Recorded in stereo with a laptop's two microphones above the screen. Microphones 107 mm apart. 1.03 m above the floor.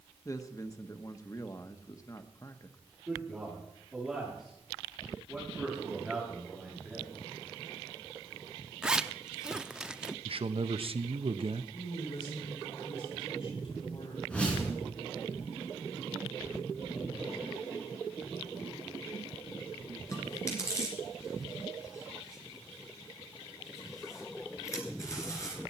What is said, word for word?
This, Vincent at once realized, was not practical. Good God, alas, what first will happen while I'm dead? We shall never see you again.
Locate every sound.
0.2 s a man speaking: 30° left (ahead or behind), 1.2 m
3.1 s a man speaking: centre (ahead or behind), 2.5 m
8.8 s a zipper: 5° right (ahead or behind), 0.6 m
10.2 s a man speaking: 60° right (ahead or behind), 0.7 m
11.7 s a woman speaking: 75° left (ahead or behind), 6 m
14.3 s a whoosh: 10° left (ahead or behind), 1.9 m
20.1 s chewing: 30° left (ahead or behind), 2.5 m